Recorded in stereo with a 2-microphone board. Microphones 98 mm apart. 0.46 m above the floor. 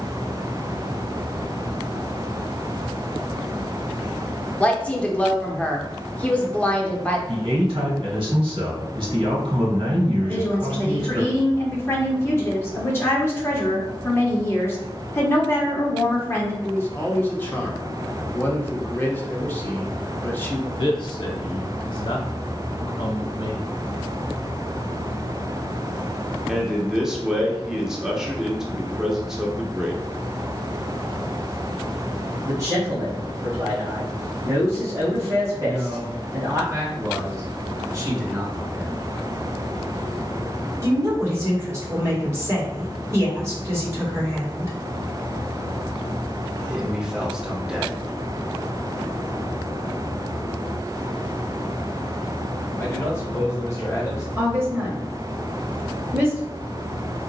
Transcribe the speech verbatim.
Light seemed to glow from her. He was blinded by the A-type Edison cell is the outcome of nine years Vigilance of Committee for aiding and befriending fugitives, of which I was treasurer for many years, had no better or warmer friend. It was always a charm, one of the greatest ever seen, but she this that he is not come with me. And in this way, he is ushered into the presence of the great. The gentleman, replied I, knows his own affairs best, no. And the fact was, she did not love him. Do you know what his interest will make him say? He asked as he took her hand. We fell stone dead. I do not suppose Mister Adams. August ninth. Mister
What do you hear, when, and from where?
4.6 s a woman speaking: 15° left (ahead or behind), 0.8 m
7.3 s a man speaking: 55° right (ahead or behind), 1.9 m
10.2 s a woman speaking: 25° left (ahead or behind), 1.1 m
16.6 s a man speaking: 20° left (ahead or behind), 0.8 m
20.8 s a man speaking: 55° left (ahead or behind), 1.2 m
26.5 s a man speaking: 5° right (ahead or behind), 0.9 m
32.5 s a man speaking: 30° right (ahead or behind), 2 m
35.6 s a man speaking: 30° right (ahead or behind), 1.6 m
40.8 s a woman speaking: 30° right (ahead or behind), 1.5 m
46.7 s a man speaking: 10° right (ahead or behind), 1.3 m
52.8 s a man speaking: 30° left (ahead or behind), 1.5 m
54.4 s a woman speaking: 25° right (ahead or behind), 1.7 m